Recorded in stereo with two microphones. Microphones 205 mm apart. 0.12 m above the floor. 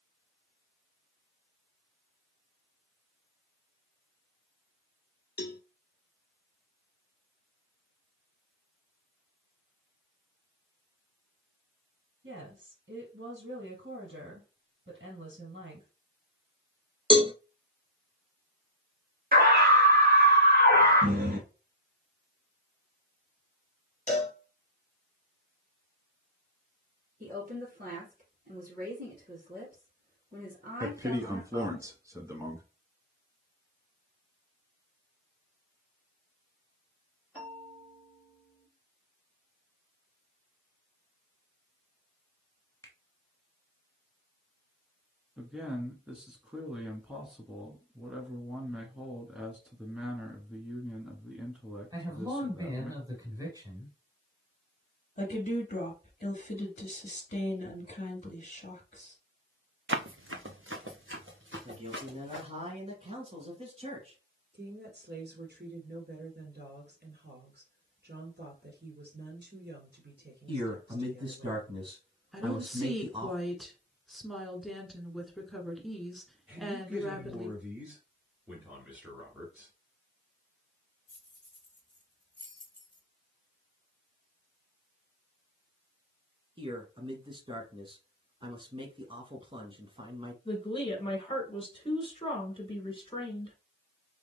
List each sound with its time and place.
5.4 s a cowbell: 50° left (ahead or behind), 0.5 m
12.2 s a woman speaking: 65° right (ahead or behind), 3 m
17.1 s a cowbell: 25° right (ahead or behind), 0.5 m
19.3 s a scream: 45° right (ahead or behind), 2 m
24.1 s a cowbell: 35° left (ahead or behind), 2.5 m
27.2 s a woman speaking: 40° right (ahead or behind), 2.5 m
30.8 s a man speaking: 15° right (ahead or behind), 1.3 m
37.4 s a bell: 10° right (ahead or behind), 2 m
42.8 s a finger snap: 15° left (ahead or behind), 0.9 m
45.4 s a man speaking: 5° right (ahead or behind), 1.2 m
51.9 s a man speaking: 15° right (ahead or behind), 2 m
55.2 s a woman speaking: 35° left (ahead or behind), 1.8 m
59.9 s running footsteps: 65° right (ahead or behind), 0.7 m; by 62.4 s 70° right (ahead or behind), 2.5 m
61.6 s a man speaking: 30° right (ahead or behind), 1.9 m
64.5 s a woman speaking: 55° right (ahead or behind), 2 m
70.5 s a man speaking: 25° right (ahead or behind), 3.5 m
72.3 s a woman speaking: centre (ahead or behind), 1.2 m
76.5 s a man speaking: 5° right (ahead or behind), 2.5 m
81.1 s keys jangling: 35° left (ahead or behind), 1.3 m
86.6 s a man speaking: 25° right (ahead or behind), 1.1 m
90.5 s a woman speaking: 25° left (ahead or behind), 1.6 m